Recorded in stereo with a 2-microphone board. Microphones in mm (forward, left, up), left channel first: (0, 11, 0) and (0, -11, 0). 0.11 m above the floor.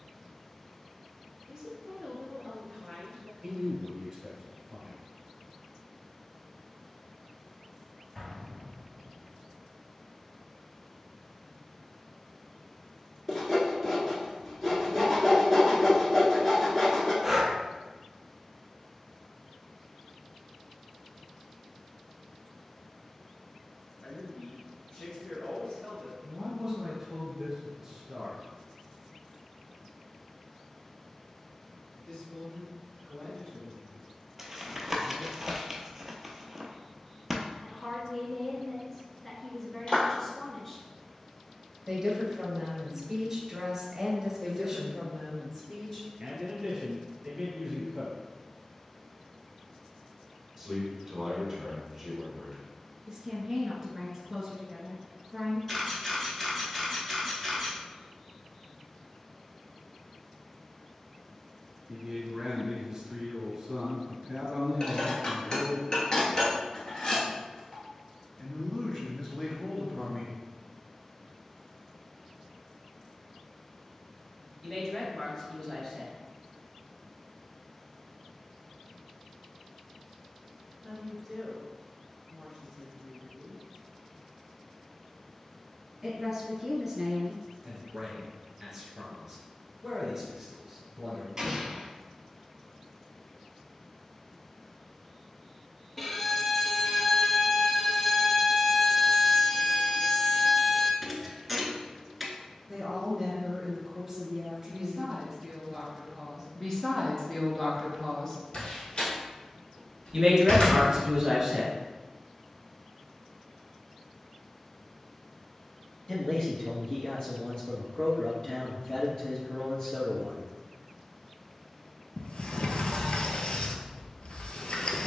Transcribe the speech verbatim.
Isn't that a little unkind? In you, what do you expect to find? I heard you Shakespeare always held it. Why wasn't I told this at the start? This volume coadjutor. What? I hardly may admit that he was very much astonished. They differed from them in speech, dress, and They differed disposition. from them in speech, and in addition, they didn't use a coat. Sleep till I return, she whimpered. This campaign ought to bring us closer together, right? He gave Randy, his three-year-old son, a pat on the head and told An illusion has laid hold upon me. You may direct Mark to do as I have said. How do you do, Washington D B? It rests with you, Miss Naomi. And pray, asked Franz, where are these pistols? Blundered Mark. They all met her in the course of the afternoon. Besides, the old doctor paused. Besides, the old doctor paused. You may direct Mark to do as I have said. Tim Lacey told me he got some once from a croaker uptown and fed him to his girl in soda water.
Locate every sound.
1.5 s a woman speaking: 15° right (ahead or behind), 1.1 m; by 3.3 s 45° left (ahead or behind), 1.9 m
3.4 s a man speaking: 15° right (ahead or behind), 1.5 m
8.2 s an explosion: 5° left (ahead or behind), 0.9 m
13.3 s sawing: 10° left (ahead or behind), 1.4 m
17.2 s breathing: 10° right (ahead or behind), 0.6 m
24.0 s a man speaking: 40° left (ahead or behind), 1.6 m
26.2 s a man speaking: 25° right (ahead or behind), 1.3 m
31.9 s a man speaking: 40° left (ahead or behind), 2.0 m
34.4 s tapping: 10° right (ahead or behind), 0.6 m
37.6 s a woman speaking: 15° left (ahead or behind), 1.1 m
39.9 s a clap: 45° left (ahead or behind), 1.8 m
41.9 s a woman speaking: 15° right (ahead or behind), 1.3 m
44.4 s a woman speaking: 20° left (ahead or behind), 1.5 m
46.2 s a man speaking: 15° right (ahead or behind), 1.9 m
50.6 s a man speaking: centre (ahead or behind), 1.8 m
53.1 s a woman speaking: 25° right (ahead or behind), 1.7 m
55.7 s a camera shutter: 10° left (ahead or behind), 1.3 m
61.9 s a man speaking: 25° right (ahead or behind), 1.5 m
64.8 s dishes clattering: 35° left (ahead or behind), 1.1 m
68.4 s a man speaking: 15° left (ahead or behind), 1.2 m
74.6 s a man speaking: 15° left (ahead or behind), 1.7 m
80.8 s a woman speaking: 15° left (ahead or behind), 1.5 m
86.0 s a woman speaking: 15° right (ahead or behind), 1.9 m
87.6 s a man speaking: 20° right (ahead or behind), 1.3 m
91.4 s an explosion: 15° right (ahead or behind), 0.7 m
96.0 s a violin: 10° left (ahead or behind), 0.6 m
101.0 s a thud: centre (ahead or behind), 0.6 m
102.7 s a woman speaking: 15° right (ahead or behind), 1.7 m
104.7 s a woman speaking: 10° right (ahead or behind), 1.8 m
106.5 s a woman speaking: 20° left (ahead or behind), 1.1 m
108.5 s a door slam: 50° left (ahead or behind), 1.7 m
110.1 s a man speaking: 25° right (ahead or behind), 1.2 m
116.1 s a man speaking: 40° left (ahead or behind), 2.0 m
122.2 s a sliding door: 50° left (ahead or behind), 0.6 m